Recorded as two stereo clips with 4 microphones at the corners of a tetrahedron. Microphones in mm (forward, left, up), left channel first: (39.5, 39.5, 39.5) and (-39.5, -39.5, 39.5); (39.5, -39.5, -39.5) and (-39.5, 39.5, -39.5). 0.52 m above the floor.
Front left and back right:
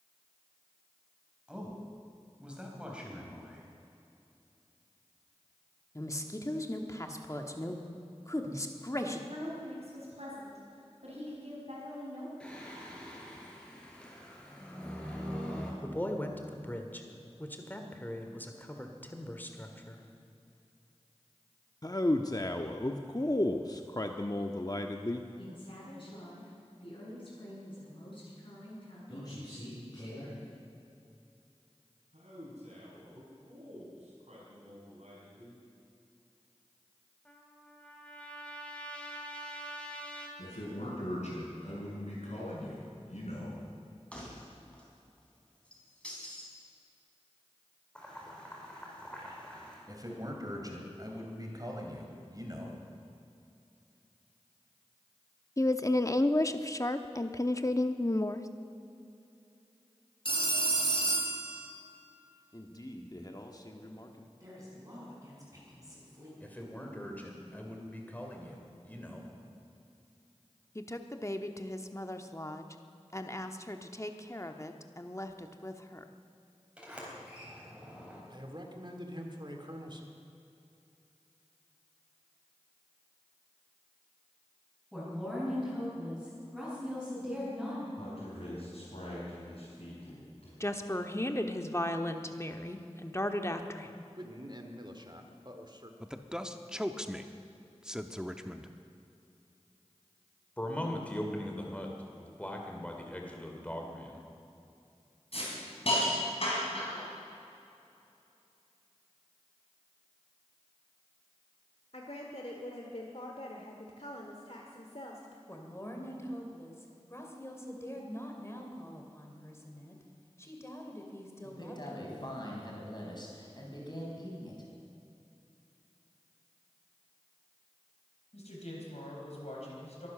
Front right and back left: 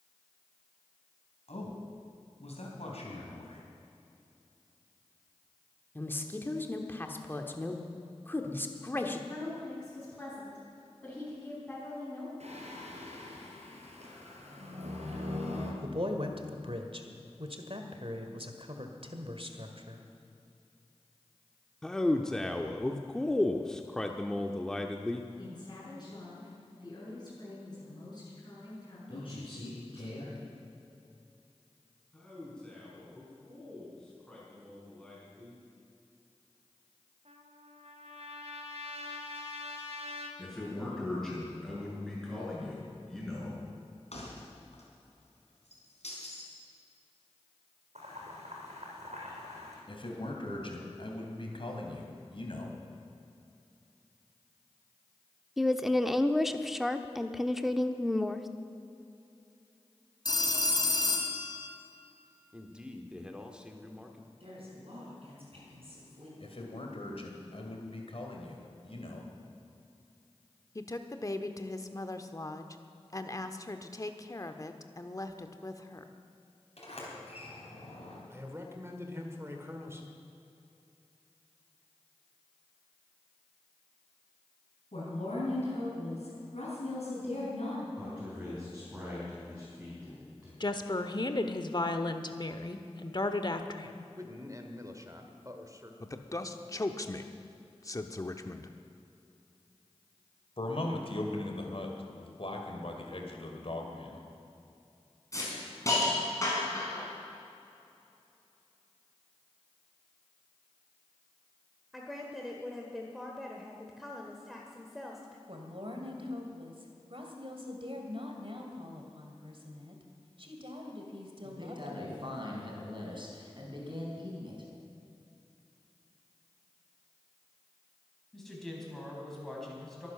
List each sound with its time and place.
1.5 s a man speaking: 55° right, 3.5 m
6.0 s a woman speaking: 10° left, 1.3 m
9.3 s a woman speaking: 125° right, 5 m
12.4 s singing: 125° left, 3 m
15.8 s a man speaking: 115° left, 1.6 m
21.8 s a man speaking: 35° left, 0.7 m
25.4 s a woman speaking: 5° left, 7.5 m
29.1 s a man speaking: 10° right, 6 m
32.1 s a man speaking: 125° right, 5.5 m
37.2 s a trumpet: 125° left, 1.9 m
40.4 s a man speaking: 40° left, 6.5 m
44.1 s keys jangling: 35° right, 3.5 m
48.0 s boiling: 130° left, 5 m
49.9 s a man speaking: 80° right, 2.5 m
55.6 s a woman speaking: 50° left, 0.7 m
60.2 s a phone ringing: 5° left, 1.7 m
62.5 s a man speaking: 60° left, 1.5 m
64.4 s a woman speaking: 165° left, 6 m
66.4 s a man speaking: 30° right, 2.5 m
70.8 s a woman speaking: 5° right, 0.9 m
76.8 s a sliding door: 55° right, 4 m
78.3 s a man speaking: 165° right, 1.8 m
84.9 s a woman speaking: 40° right, 4.5 m
88.0 s a man speaking: 55° left, 4.5 m
90.6 s a woman speaking: 15° right, 1.0 m
94.2 s a man speaking: 170° right, 1.5 m
96.0 s a man speaking: 55° right, 0.7 m
100.6 s a man speaking: 30° right, 2.5 m
105.3 s a hiss: 15° left, 4.5 m
111.9 s a woman speaking: 45° left, 1.4 m
115.5 s a woman speaking: 110° left, 2.5 m
121.4 s a man speaking: 95° left, 4 m
128.3 s a woman speaking: 40° left, 4 m